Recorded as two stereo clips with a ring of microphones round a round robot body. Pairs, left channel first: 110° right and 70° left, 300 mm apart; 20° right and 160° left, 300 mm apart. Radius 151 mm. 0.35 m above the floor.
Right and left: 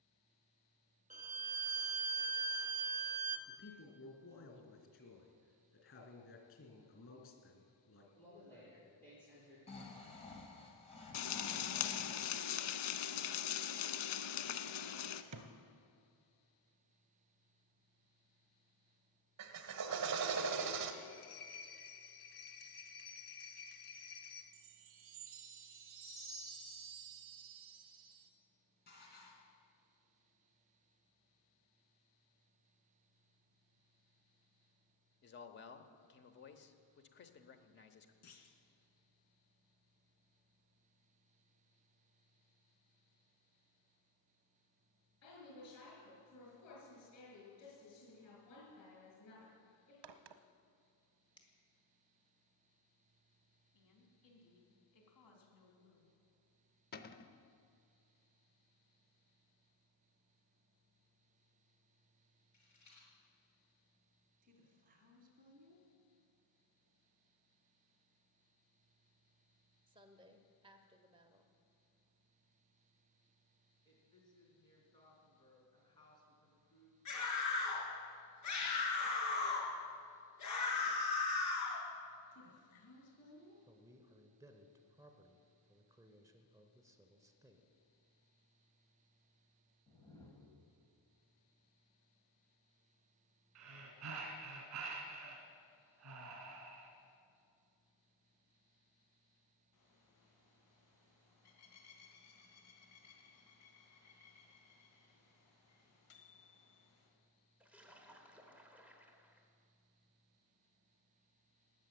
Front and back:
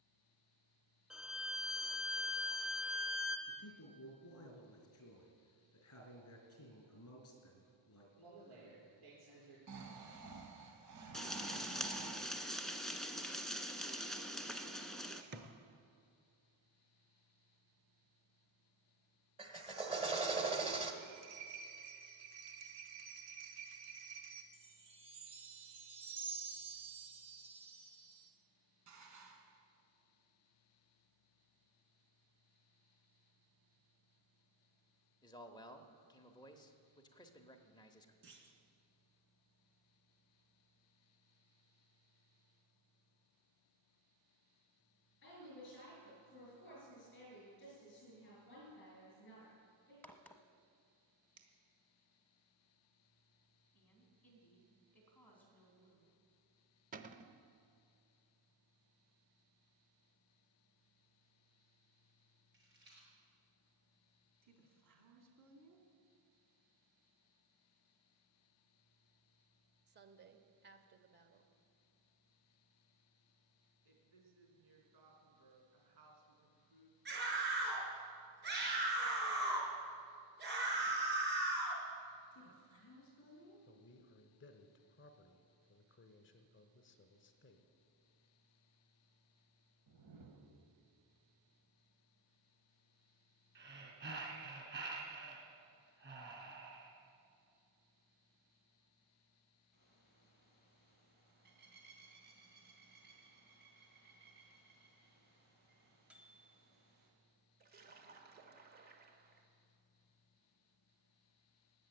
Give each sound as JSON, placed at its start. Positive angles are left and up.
{"t": 1.1, "sound": "a violin", "azimuth_deg": 70, "distance_m": 0.7}
{"t": 3.5, "sound": "a man speaking", "azimuth_deg": -65, "distance_m": 4.0}
{"t": 8.2, "sound": "a man speaking", "azimuth_deg": 160, "distance_m": 7.0}
{"t": 9.7, "sound": "snoring", "azimuth_deg": 180, "distance_m": 2.5}
{"t": 11.1, "sound": "frying", "azimuth_deg": -110, "distance_m": 0.8}
{"t": 15.3, "sound": "a thud", "azimuth_deg": 100, "distance_m": 1.4}
{"t": 19.4, "sound": "a drill", "azimuth_deg": 90, "distance_m": 1.2}
{"t": 21.0, "sound": "a bell", "azimuth_deg": -170, "distance_m": 1.3}
{"t": 24.5, "sound": "a chime", "azimuth_deg": 95, "distance_m": 1.7}
{"t": 28.9, "sound": "dishes clattering", "azimuth_deg": -170, "distance_m": 3.0}
{"t": 35.2, "sound": "a man speaking", "azimuth_deg": -90, "distance_m": 1.0}
{"t": 38.2, "sound": "a clunk", "azimuth_deg": -150, "distance_m": 1.7}
{"t": 45.2, "sound": "a woman speaking", "azimuth_deg": -75, "distance_m": 6.0}
{"t": 50.0, "sound": "a crack", "azimuth_deg": 60, "distance_m": 0.7}
{"t": 51.4, "sound": "a finger snap", "azimuth_deg": 175, "distance_m": 1.8}
{"t": 53.7, "sound": "a woman speaking", "azimuth_deg": -105, "distance_m": 4.0}
{"t": 56.9, "sound": "a cupboard door", "azimuth_deg": -155, "distance_m": 0.7}
{"t": 62.5, "sound": "a rattle", "azimuth_deg": -145, "distance_m": 5.5}
{"t": 64.4, "sound": "a woman speaking", "azimuth_deg": 130, "distance_m": 3.0}
{"t": 69.9, "sound": "a woman speaking", "azimuth_deg": 130, "distance_m": 1.1}
{"t": 73.8, "sound": "a woman speaking", "azimuth_deg": 170, "distance_m": 3.5}
{"t": 77.0, "sound": "a scream", "azimuth_deg": -145, "distance_m": 5.5}
{"t": 82.3, "sound": "a woman speaking", "azimuth_deg": -70, "distance_m": 4.5}
{"t": 83.7, "sound": "a man speaking", "azimuth_deg": -5, "distance_m": 1.2}
{"t": 89.9, "sound": "a whoosh", "azimuth_deg": 170, "distance_m": 1.6}
{"t": 93.5, "sound": "breathing", "azimuth_deg": 100, "distance_m": 2.5}
{"t": 99.7, "sound": "a bird", "azimuth_deg": -145, "distance_m": 3.0}
{"t": 106.1, "sound": "a microwave", "azimuth_deg": -115, "distance_m": 1.5}
{"t": 107.6, "sound": "a splash", "azimuth_deg": 150, "distance_m": 1.4}